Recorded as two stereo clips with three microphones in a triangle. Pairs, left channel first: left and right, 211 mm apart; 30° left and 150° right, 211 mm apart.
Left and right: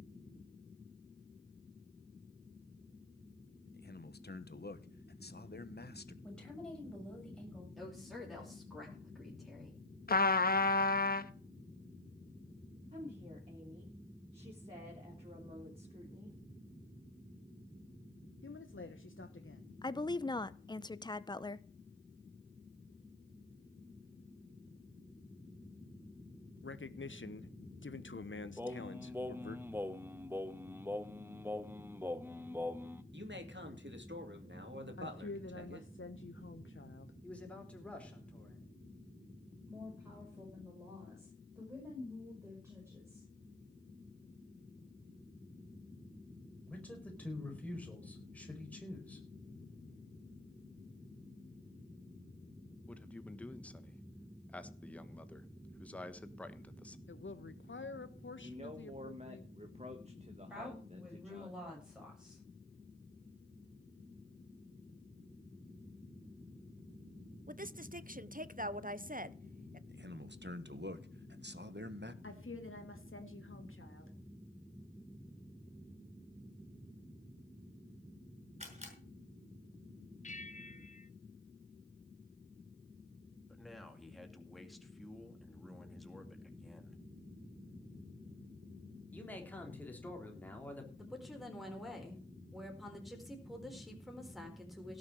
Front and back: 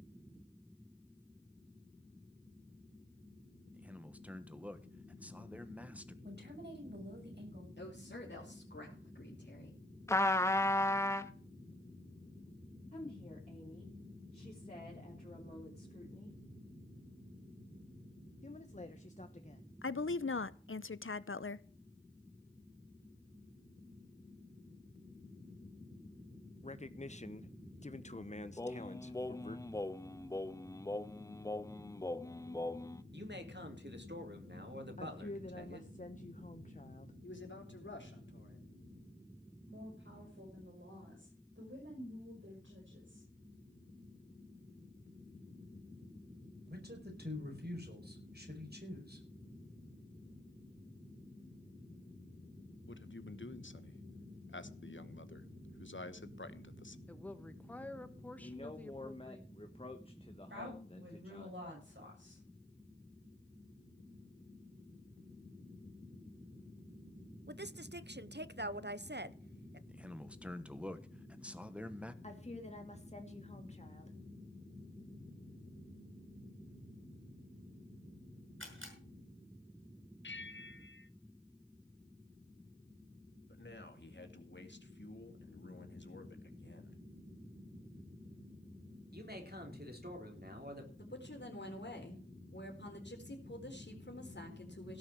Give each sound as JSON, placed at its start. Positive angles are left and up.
{"t": 3.7, "sound": "a man speaking", "azimuth_deg": 125, "distance_m": 1.1}
{"t": 6.2, "sound": "a woman speaking", "azimuth_deg": 175, "distance_m": 7.0}
{"t": 7.8, "sound": "a woman speaking", "azimuth_deg": 0, "distance_m": 3.5}
{"t": 10.1, "sound": "a trumpet", "azimuth_deg": 100, "distance_m": 0.8}
{"t": 12.9, "sound": "a woman speaking", "azimuth_deg": -30, "distance_m": 3.5}
{"t": 18.4, "sound": "a man speaking", "azimuth_deg": 80, "distance_m": 1.1}
{"t": 19.8, "sound": "a woman speaking", "azimuth_deg": 25, "distance_m": 0.7}
{"t": 26.6, "sound": "a man speaking", "azimuth_deg": 80, "distance_m": 0.9}
{"t": 28.6, "sound": "singing", "azimuth_deg": -25, "distance_m": 0.6}
{"t": 33.1, "sound": "a man speaking", "azimuth_deg": -120, "distance_m": 2.5}
{"t": 35.0, "sound": "a woman speaking", "azimuth_deg": 80, "distance_m": 0.8}
{"t": 37.2, "sound": "a man speaking", "azimuth_deg": 5, "distance_m": 4.0}
{"t": 39.7, "sound": "a woman speaking", "azimuth_deg": -165, "distance_m": 5.5}
{"t": 46.7, "sound": "a man speaking", "azimuth_deg": 175, "distance_m": 5.0}
{"t": 52.9, "sound": "a man speaking", "azimuth_deg": 5, "distance_m": 1.2}
{"t": 57.1, "sound": "a woman speaking", "azimuth_deg": 110, "distance_m": 0.9}
{"t": 58.4, "sound": "a man speaking", "azimuth_deg": -35, "distance_m": 1.2}
{"t": 60.5, "sound": "a woman speaking", "azimuth_deg": -175, "distance_m": 8.5}
{"t": 67.5, "sound": "a woman speaking", "azimuth_deg": -130, "distance_m": 0.7}
{"t": 69.9, "sound": "a man speaking", "azimuth_deg": -65, "distance_m": 1.3}
{"t": 72.2, "sound": "a woman speaking", "azimuth_deg": 85, "distance_m": 2.0}
{"t": 78.6, "sound": "a camera shutter", "azimuth_deg": -145, "distance_m": 6.0}
{"t": 80.2, "sound": "a bell", "azimuth_deg": 45, "distance_m": 0.5}
{"t": 83.5, "sound": "a man speaking", "azimuth_deg": 0, "distance_m": 2.0}
{"t": 89.1, "sound": "a man speaking", "azimuth_deg": 170, "distance_m": 3.5}
{"t": 91.0, "sound": "a woman speaking", "azimuth_deg": 0, "distance_m": 4.0}